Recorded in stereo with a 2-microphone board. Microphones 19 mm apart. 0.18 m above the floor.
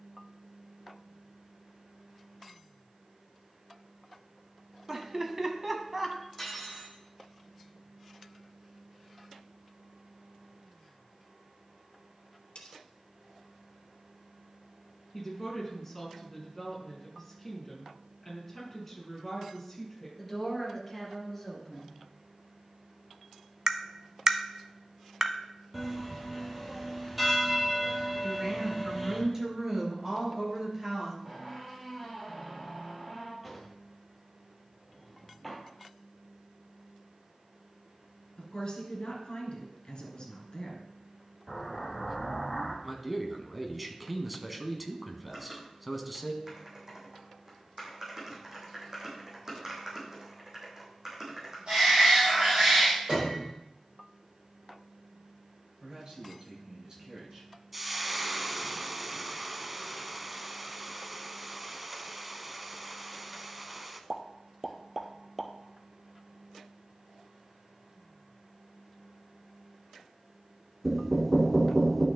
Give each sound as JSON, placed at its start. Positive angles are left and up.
{"t": 4.9, "sound": "laughter", "side_deg": -20, "distance_m": 1.3}
{"t": 6.4, "sound": "cutlery clinking", "side_deg": -5, "distance_m": 5.0}
{"t": 12.6, "sound": "cutlery clinking", "side_deg": 70, "distance_m": 2.5}
{"t": 15.1, "sound": "a woman speaking", "side_deg": 10, "distance_m": 5.0}
{"t": 20.2, "sound": "a woman speaking", "side_deg": 0, "distance_m": 3.5}
{"t": 23.7, "sound": "tapping", "side_deg": -25, "distance_m": 0.6}
{"t": 25.7, "sound": "a bell", "side_deg": -10, "distance_m": 2.5}
{"t": 28.2, "sound": "a woman speaking", "side_deg": -30, "distance_m": 3.5}
{"t": 31.2, "sound": "a squeak", "side_deg": -15, "distance_m": 4.0}
{"t": 33.4, "sound": "a drawer", "side_deg": -5, "distance_m": 2.5}
{"t": 38.4, "sound": "a woman speaking", "side_deg": 50, "distance_m": 3.0}
{"t": 41.5, "sound": "an explosion", "side_deg": 5, "distance_m": 4.0}
{"t": 42.8, "sound": "a man speaking", "side_deg": -5, "distance_m": 1.2}
{"t": 45.3, "sound": "typing on a keyboard", "side_deg": -30, "distance_m": 3.5}
{"t": 51.7, "sound": "a shout", "side_deg": -50, "distance_m": 4.5}
{"t": 53.1, "sound": "a piano", "side_deg": -25, "distance_m": 5.0}
{"t": 55.8, "sound": "a man speaking", "side_deg": -40, "distance_m": 3.5}
{"t": 57.7, "sound": "frying", "side_deg": -10, "distance_m": 0.7}
{"t": 64.1, "sound": "a pop", "side_deg": -10, "distance_m": 1.1}
{"t": 70.8, "sound": "knocking", "side_deg": -10, "distance_m": 1.7}